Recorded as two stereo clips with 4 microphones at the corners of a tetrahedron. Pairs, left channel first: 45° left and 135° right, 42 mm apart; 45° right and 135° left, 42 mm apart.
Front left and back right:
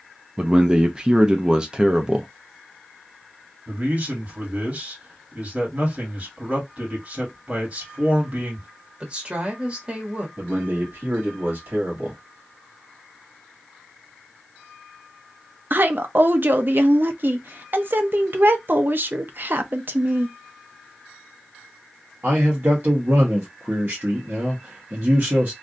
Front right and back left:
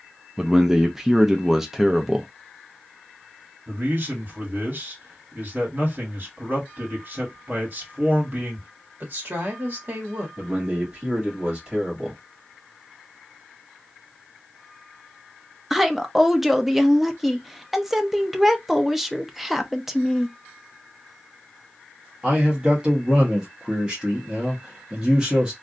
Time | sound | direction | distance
0.4 | a man speaking | 160° right | 0.6 m
3.7 | a man speaking | straight behind | 2.5 m
9.0 | a woman speaking | 165° left | 1.6 m
10.4 | a man speaking | 160° right | 2 m
15.7 | a woman speaking | 145° right | 0.6 m
22.2 | a man speaking | 160° right | 1.1 m